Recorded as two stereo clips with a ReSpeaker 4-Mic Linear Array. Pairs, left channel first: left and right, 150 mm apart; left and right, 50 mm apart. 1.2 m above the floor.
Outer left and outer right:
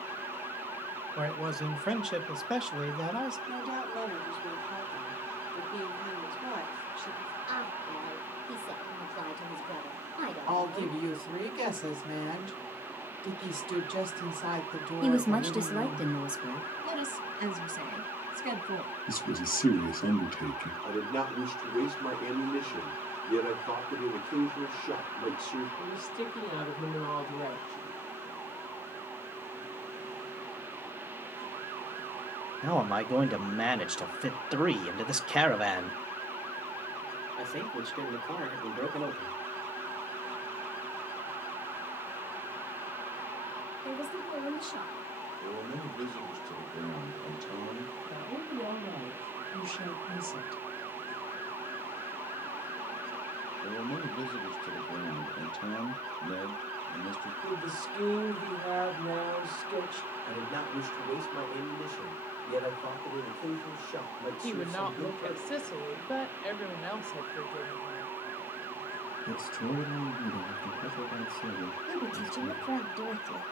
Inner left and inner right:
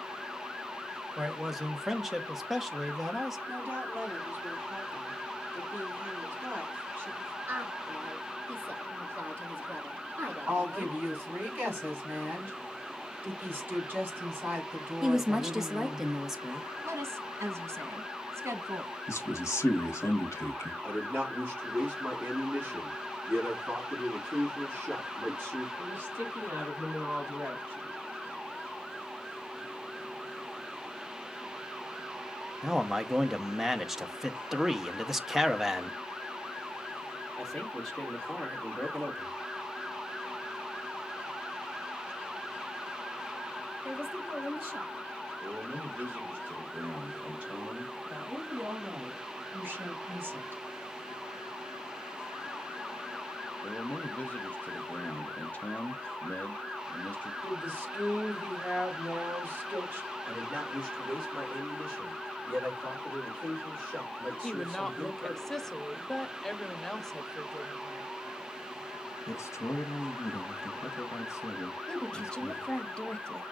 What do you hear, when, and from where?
1.2 s a man speaking: 5° right (ahead or behind), 0.9 m
3.5 s a woman speaking: 35° right (ahead or behind), 3.5 m
7.5 s a woman speaking: 45° right (ahead or behind), 3 m
10.5 s a woman speaking: 35° right (ahead or behind), 3.5 m
15.0 s a woman speaking: 10° right (ahead or behind), 1.0 m
16.8 s a woman speaking: 65° right (ahead or behind), 1.1 m
19.1 s a man speaking: 75° left (ahead or behind), 1.1 m
20.8 s a man speaking: 40° right (ahead or behind), 3.5 m
25.8 s a woman speaking: 35° right (ahead or behind), 3.5 m
32.6 s a man speaking: 5° right (ahead or behind), 0.6 m
37.4 s a man speaking: 5° left (ahead or behind), 1.6 m
43.8 s a woman speaking: 35° right (ahead or behind), 4 m
45.4 s a man speaking: 30° right (ahead or behind), 1.8 m
48.0 s a woman speaking: 40° right (ahead or behind), 2.5 m
53.6 s a man speaking: 30° left (ahead or behind), 0.5 m
57.4 s a woman speaking: 35° right (ahead or behind), 3.5 m
60.2 s a man speaking: 25° right (ahead or behind), 2 m
64.4 s a woman speaking: 5° left (ahead or behind), 0.6 m
69.3 s a man speaking: 70° left (ahead or behind), 1.0 m
71.9 s a woman speaking: 20° left (ahead or behind), 0.9 m